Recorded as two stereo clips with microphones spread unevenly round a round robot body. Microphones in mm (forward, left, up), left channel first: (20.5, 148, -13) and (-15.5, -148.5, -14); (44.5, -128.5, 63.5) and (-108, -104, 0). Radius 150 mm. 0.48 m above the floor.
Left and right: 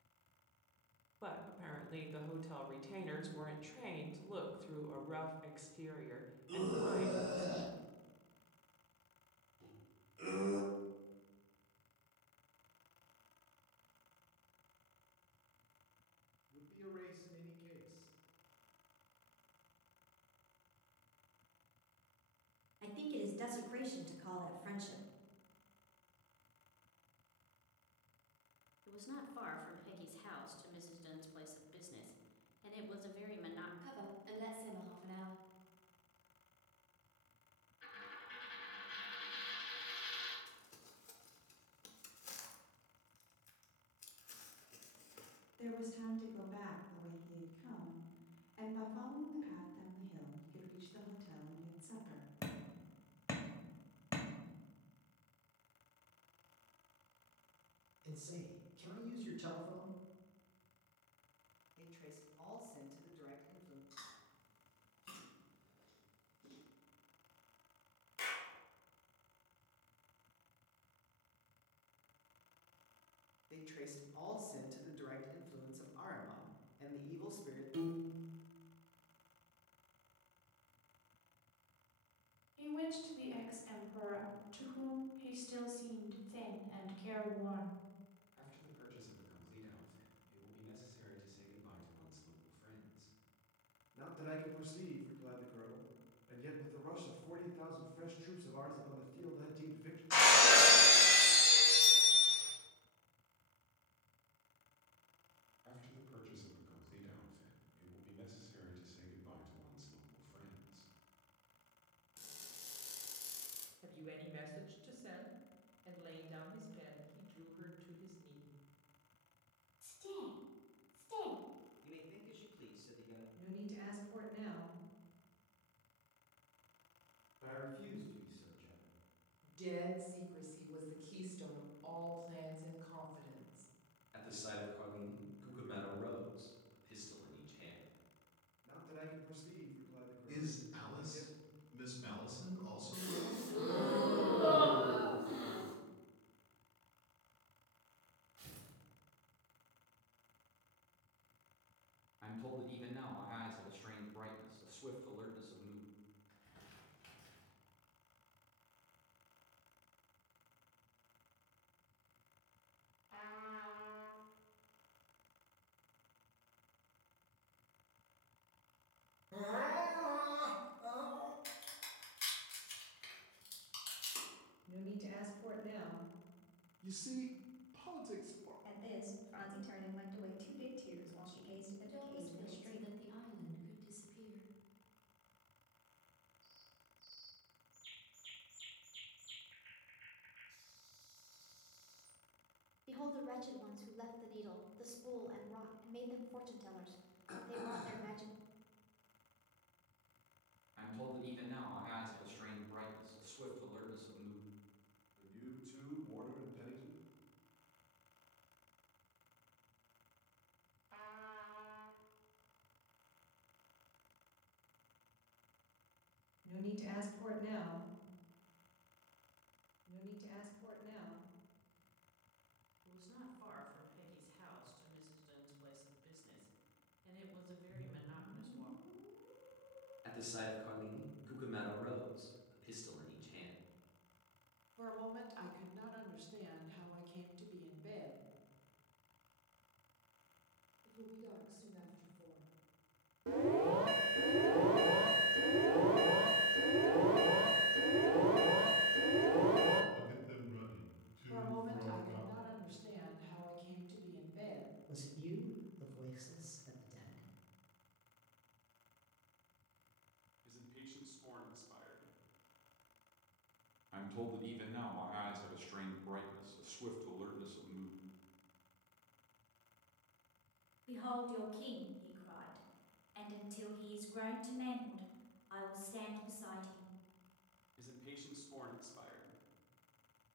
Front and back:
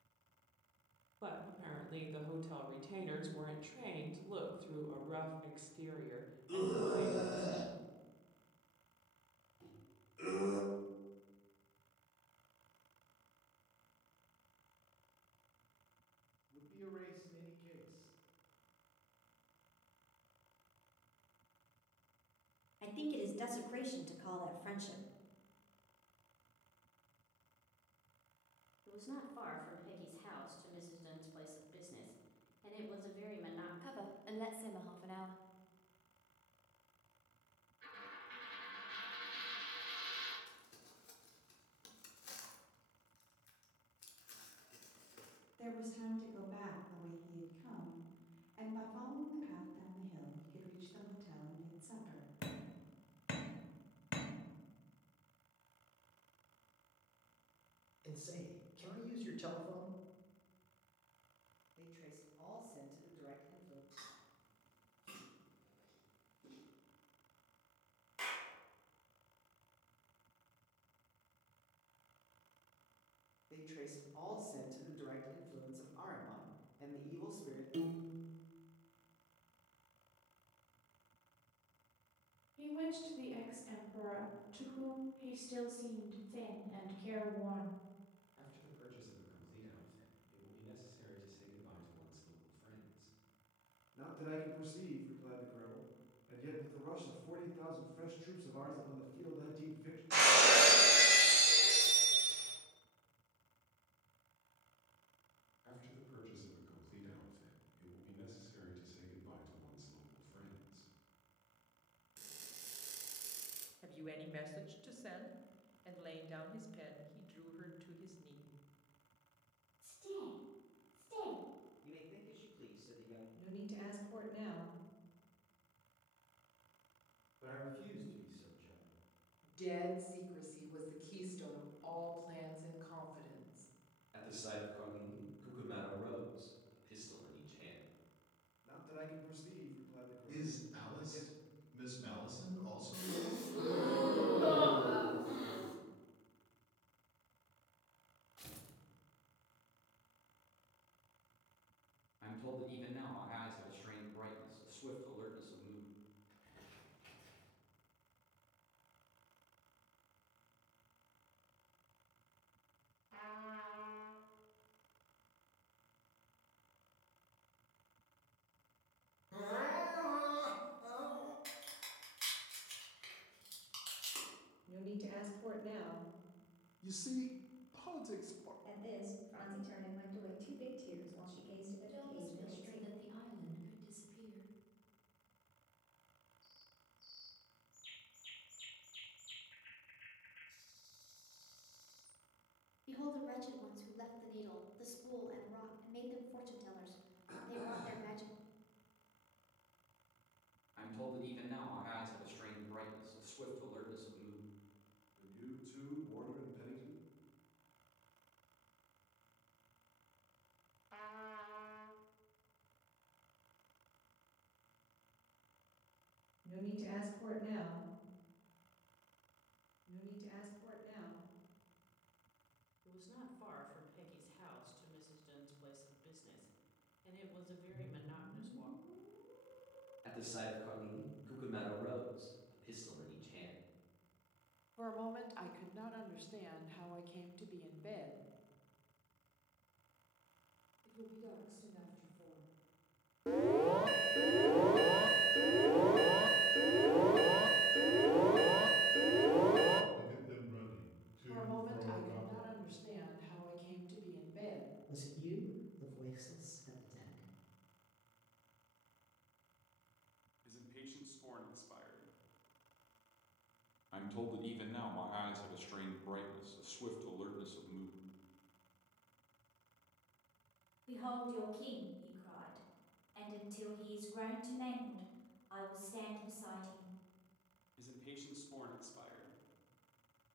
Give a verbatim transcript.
But apparently the hotel retainers weren't trained to look through a rough exterior and find would be a race in any case. I think it is desecration to call that friendship. It was not far from Peggy's house to Missus Dunn's place of business, and it was a very monotonous cover, and let's say a half an hour. There was time to go back the way he had come, and by following the path down the hill, he could reach the hotel and eat supper. And say, can I use your telephone? They traced all sin to the direct influence. They traced all sin to the direct influence of Ahriman and the evil spirit. He went to the ex-emperor, to whom he still seemed thin and careworn. After the purchase of a complete outfit, it will be necessary to say goodbye to one's local friends. Not that I can perceive, replied the colonel, and yet with the rush of forty thousand fresh troops of ours upon the field that deep victory. After the purchase of a complete outfit, it will be necessary to say goodbye to one's local friends. Have you any message to send? And laying down his pen, he drew her to his knee. Stay! Stay! You may think as you please, said the young. No need to ask for it now. But I refuse to be so gentle. Dead secrecy was the keystone of all plans and confidence. At the sight of Carden, Goodman arose, a pistol in each hand. Not that I can perceive, replied the colonel. Is Alice, yes. Miss Mallison, also? I'm told that even now my eyes have a strange brightness, a swift alertness of movement. No need to ask for it now. You see, politics... At this, Phronsie turned and wiped away two big tears while she gazed at the cage picture that the island could disappear. Behold the wretched ones who left the needle, the spool, and rock, and made them fortune-tellers. They wrought their magic. I'm told that even now my eyes have a strange brightness, a swift alertness of mood. And you too, Warner and Pennington? No need to ask for it now. No need to ask for it now. It was not far from Peggy's house to Missus Dunn's place of business, and it was a very monotonous walk. At the sight of Carlene, Cucumetto arose, a pistol in each hand. For a moment, I could not understand how I came to be in bed. It will be dark soon after four. For a moment, I could not understand how I came to be in bed. Was it you, the voiceless at the deck? His impatient scorn inspired. I'm told that even now my eyes have a strange brightness, a swift alertness of mood. Behold your king, he cried, and until he is grown to manhood, I will stand beside him. His impatient scorn inspired.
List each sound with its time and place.
1.2 s a woman speaking: 175° left, 1.0 m
6.5 s a scream: 30° right, 3 m
9.6 s a microwave: 75° right, 2.5 m
16.5 s a man speaking: 105° left, 1.1 m
22.8 s a woman speaking: 65° right, 1.1 m
28.9 s a woman speaking: 90° left, 0.8 m
33.8 s a woman speaking: 120° right, 0.9 m
37.8 s a dropped coin: 135° left, 3 m
40.5 s crumpling: 20° left, 0.6 m
45.6 s a woman speaking: 130° left, 1.3 m
52.4 s hammering: 5° left, 0.6 m
58.0 s a man speaking: 110° right, 1.7 m
61.8 s a man speaking: 110° left, 2 m
63.9 s chewing: 120° left, 2.5 m
68.2 s a clap: 115° left, 0.7 m
73.5 s a man speaking: 85° left, 1.0 m
77.7 s a piano: 135° right, 1.1 m
82.6 s a woman speaking: 65° left, 2 m
88.4 s a man speaking: 65° left, 2 m
93.9 s a man speaking: 30° left, 1.8 m
100.1 s breaking glass: 135° left, 2.5 m
105.6 s a man speaking: 10° right, 2.5 m
112.2 s crushing: 155° left, 0.7 m
113.8 s a woman speaking: 145° right, 1.1 m
119.8 s a woman speaking: 70° left, 2.5 m
121.8 s a man speaking: 85° left, 1.1 m
123.3 s a woman speaking: 75° right, 1.5 m
127.4 s a man speaking: 125° left, 2 m
129.4 s a woman speaking: 40° right, 1.7 m
134.1 s a man speaking: 130° left, 2 m
138.6 s a man speaking: 45° right, 2 m
140.3 s a man speaking: 90° left, 2.5 m
142.9 s a gasp: straight ahead, 2.5 m
148.4 s tearing paper: 125° right, 1.1 m
152.2 s a man speaking: 5° left, 0.9 m
156.3 s crumpling: 40° left, 2.0 m
163.1 s a trumpet: 130° left, 1.8 m
169.3 s crying: 15° right, 1.8 m
171.4 s a crack: 120° left, 1.6 m
174.7 s a woman speaking: 160° right, 1.5 m
176.8 s a man speaking: 105° right, 0.8 m
178.6 s a woman speaking: 75° left, 2 m
181.8 s a woman speaking: 135° left, 2 m
186.4 s a bird: 45° right, 2.5 m
192.9 s a woman speaking: 10° right, 1.1 m
197.3 s throat clearing: 60° left, 0.9 m
200.8 s a man speaking: 45° right, 2.5 m
205.2 s a man speaking: 10° right, 2 m
210.9 s a trumpet: 100° right, 0.9 m
216.4 s a woman speaking: 85° left, 1.5 m
219.9 s a woman speaking: 10° left, 1.3 m
222.8 s a woman speaking: 60° right, 1.7 m
227.7 s a whoosh: 135° left, 2.5 m
230.0 s a man speaking: 95° left, 1.6 m
234.8 s a woman speaking: 115° right, 1.0 m
240.8 s a woman speaking: 170° right, 1.6 m
243.3 s an alarm: 110° right, 1.0 m
249.9 s a man speaking: 75° left, 2.5 m
251.3 s a woman speaking: 50° right, 2.5 m
254.9 s a man speaking: 5° right, 1.7 m
260.4 s a man speaking: 130° right, 1.0 m
263.9 s a man speaking: 70° right, 0.9 m
270.9 s a woman speaking: 80° left, 1.5 m
277.8 s a man speaking: 35° left, 0.9 m